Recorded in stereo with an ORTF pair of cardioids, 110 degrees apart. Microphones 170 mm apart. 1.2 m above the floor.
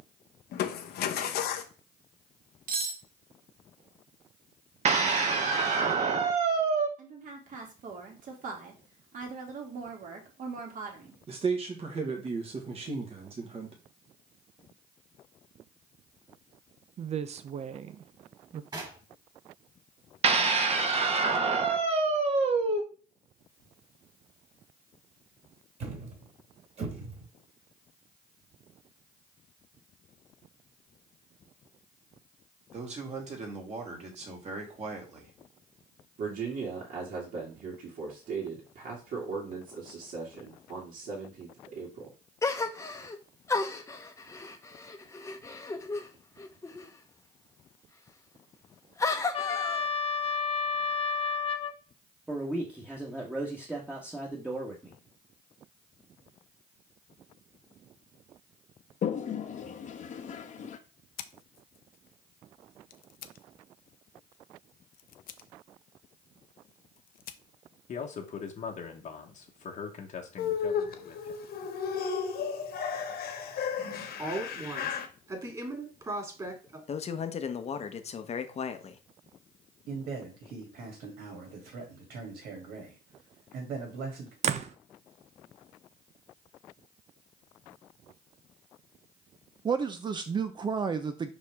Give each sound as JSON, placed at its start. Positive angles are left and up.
{"t": 0.5, "sound": "crushing", "azimuth_deg": 70, "distance_m": 1.0}
{"t": 2.7, "sound": "cutlery clinking", "azimuth_deg": -55, "distance_m": 2.0}
{"t": 4.8, "sound": "a scream", "azimuth_deg": -40, "distance_m": 0.9}
{"t": 7.0, "sound": "a woman speaking", "azimuth_deg": -50, "distance_m": 2.5}
{"t": 11.3, "sound": "a man speaking", "azimuth_deg": -35, "distance_m": 1.5}
{"t": 17.0, "sound": "a woman speaking", "azimuth_deg": -40, "distance_m": 0.6}
{"t": 18.7, "sound": "knocking", "azimuth_deg": -25, "distance_m": 3.0}
{"t": 20.2, "sound": "a scream", "azimuth_deg": -40, "distance_m": 1.4}
{"t": 25.8, "sound": "a thud", "azimuth_deg": -45, "distance_m": 3.0}
{"t": 32.7, "sound": "a man speaking", "azimuth_deg": -45, "distance_m": 2.5}
{"t": 36.2, "sound": "a man speaking", "azimuth_deg": -55, "distance_m": 2.5}
{"t": 42.4, "sound": "a gasp", "azimuth_deg": 15, "distance_m": 1.0}
{"t": 49.3, "sound": "a trumpet", "azimuth_deg": 35, "distance_m": 1.0}
{"t": 52.3, "sound": "a man speaking", "azimuth_deg": -10, "distance_m": 1.5}
{"t": 59.0, "sound": "a toilet flushing", "azimuth_deg": 50, "distance_m": 1.1}
{"t": 61.2, "sound": "scissors", "azimuth_deg": 60, "distance_m": 0.7}
{"t": 67.9, "sound": "a man speaking", "azimuth_deg": 50, "distance_m": 1.2}
{"t": 70.4, "sound": "laughter", "azimuth_deg": 65, "distance_m": 1.6}
{"t": 74.2, "sound": "a woman speaking", "azimuth_deg": -20, "distance_m": 2.5}
{"t": 76.9, "sound": "a man speaking", "azimuth_deg": 40, "distance_m": 1.0}
{"t": 79.9, "sound": "a man speaking", "azimuth_deg": -70, "distance_m": 3.0}
{"t": 84.4, "sound": "a door slam", "azimuth_deg": -40, "distance_m": 0.7}
{"t": 89.7, "sound": "a man speaking", "azimuth_deg": -25, "distance_m": 0.6}